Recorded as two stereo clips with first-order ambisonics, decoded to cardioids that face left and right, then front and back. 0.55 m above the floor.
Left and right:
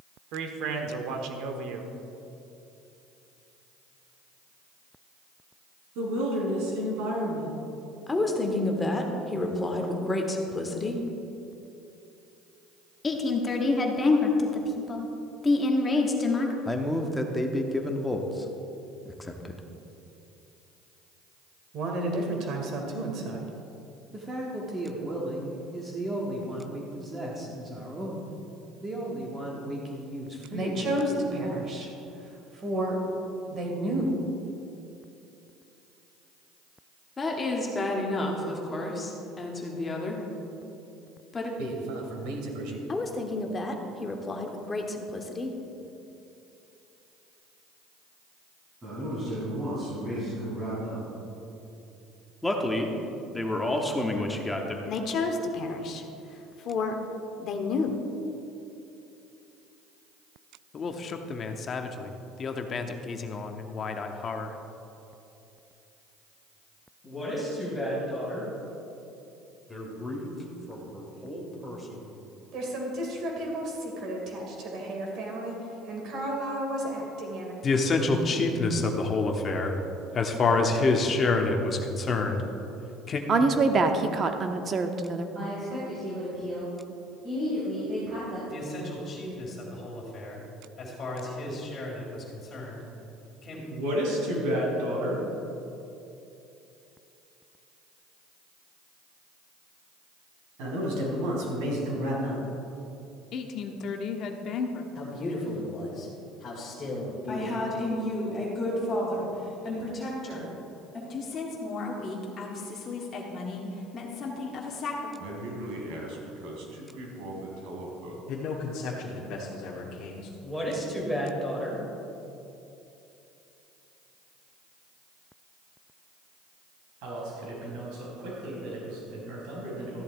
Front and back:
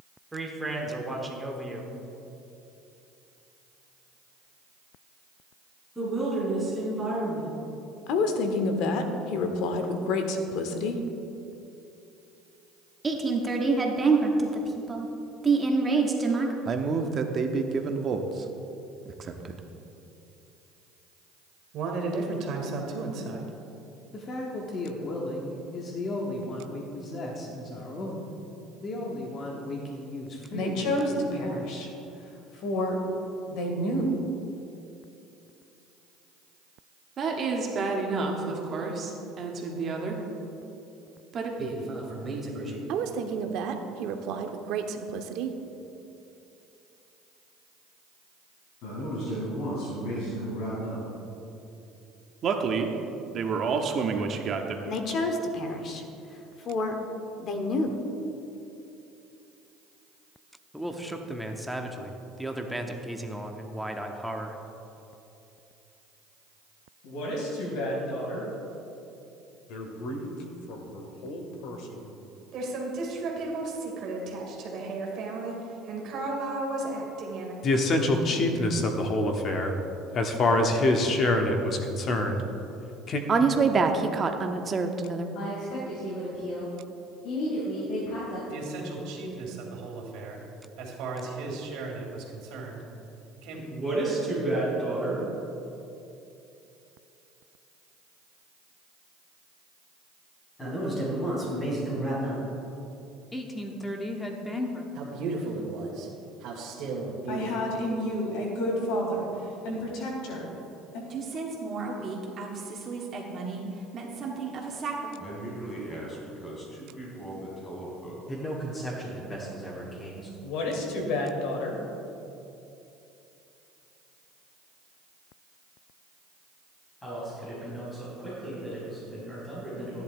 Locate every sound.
0.3 s a man speaking: 100° right, 1.3 m
6.0 s a woman speaking: 90° right, 4.5 m
8.1 s a woman speaking: 15° left, 1.1 m
13.0 s a woman speaking: 130° left, 1.0 m
16.6 s a man speaking: 170° left, 0.8 m
21.7 s a man speaking: 135° right, 1.8 m
24.1 s a man speaking: 25° right, 1.1 m
30.5 s a woman speaking: 30° right, 2 m
37.2 s a woman speaking: 150° left, 1.4 m
41.6 s a man speaking: 105° right, 2.5 m
42.9 s a woman speaking: 160° left, 1.0 m
48.8 s a man speaking: 25° right, 4 m
52.4 s a man speaking: 165° left, 0.9 m
54.9 s a woman speaking: 45° left, 1.1 m
60.7 s a man speaking: 85° left, 0.7 m
67.0 s a woman speaking: 5° left, 4 m
69.7 s a man speaking: 5° right, 2.0 m
72.5 s a woman speaking: 135° right, 2.5 m
77.6 s a man speaking: 35° left, 1.0 m
83.3 s a woman speaking: 125° right, 0.7 m
85.3 s a woman speaking: 25° right, 3 m
88.5 s a man speaking: 155° left, 3 m
93.7 s a woman speaking: 85° right, 4.5 m
100.6 s a man speaking: 80° right, 4 m
103.3 s a woman speaking: 75° left, 0.9 m
105.0 s a man speaking: 155° left, 2.5 m
107.3 s a woman speaking: 15° left, 4 m
111.1 s a woman speaking: 135° left, 1.4 m
115.2 s a man speaking: 70° right, 3.5 m
118.3 s a man speaking: 65° left, 1.2 m
120.4 s a woman speaking: straight ahead, 2.5 m
127.0 s a man speaking: 80° right, 4 m